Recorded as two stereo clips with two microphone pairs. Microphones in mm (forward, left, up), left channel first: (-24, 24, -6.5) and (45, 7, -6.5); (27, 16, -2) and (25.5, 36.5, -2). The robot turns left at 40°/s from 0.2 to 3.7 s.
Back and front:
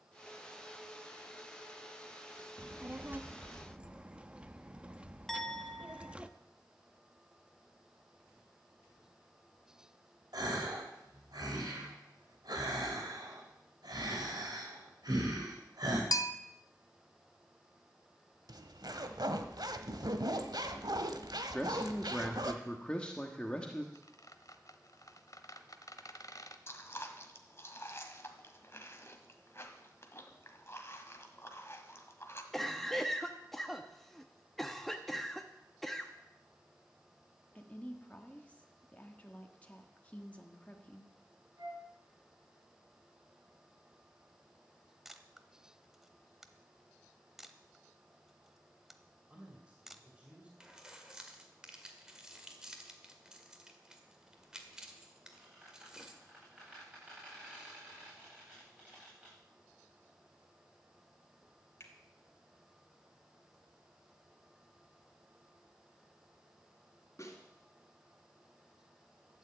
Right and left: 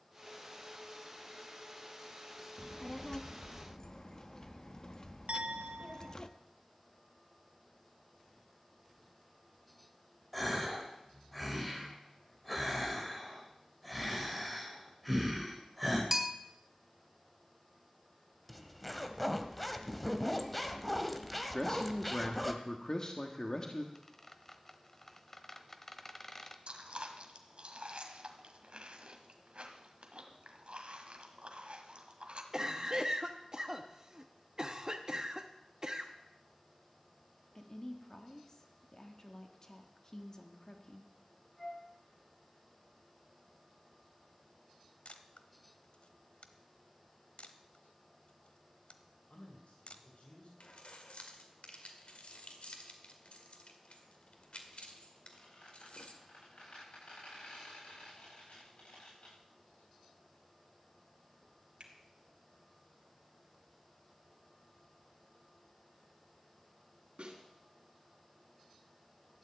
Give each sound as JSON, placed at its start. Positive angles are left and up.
{"t": 2.6, "sound": "a child speaking", "azimuth_deg": -25, "distance_m": 0.7}
{"t": 5.3, "sound": "a clink", "azimuth_deg": 80, "distance_m": 1.6}
{"t": 10.3, "sound": "a gasp", "azimuth_deg": 0, "distance_m": 3.0}
{"t": 16.1, "sound": "a bell", "azimuth_deg": 160, "distance_m": 0.8}
{"t": 18.5, "sound": "a zipper", "azimuth_deg": 0, "distance_m": 1.1}
{"t": 21.5, "sound": "a man speaking", "azimuth_deg": -125, "distance_m": 1.4}
{"t": 23.9, "sound": "a squeak", "azimuth_deg": -160, "distance_m": 1.0}
{"t": 26.7, "sound": "chewing", "azimuth_deg": 115, "distance_m": 1.6}
{"t": 32.5, "sound": "a cough", "azimuth_deg": 80, "distance_m": 0.8}
{"t": 37.5, "sound": "a woman speaking", "azimuth_deg": -130, "distance_m": 1.5}
{"t": 41.6, "sound": "a flute", "azimuth_deg": -10, "distance_m": 6.0}
{"t": 45.0, "sound": "a camera shutter", "azimuth_deg": -100, "distance_m": 1.0}
{"t": 49.3, "sound": "a man speaking", "azimuth_deg": -85, "distance_m": 3.0}
{"t": 50.6, "sound": "keys jangling", "azimuth_deg": -90, "distance_m": 1.9}
{"t": 55.3, "sound": "a squeak", "azimuth_deg": -85, "distance_m": 9.0}
{"t": 61.8, "sound": "a finger snap", "azimuth_deg": 115, "distance_m": 3.0}
{"t": 67.2, "sound": "a snare drum", "azimuth_deg": 120, "distance_m": 3.5}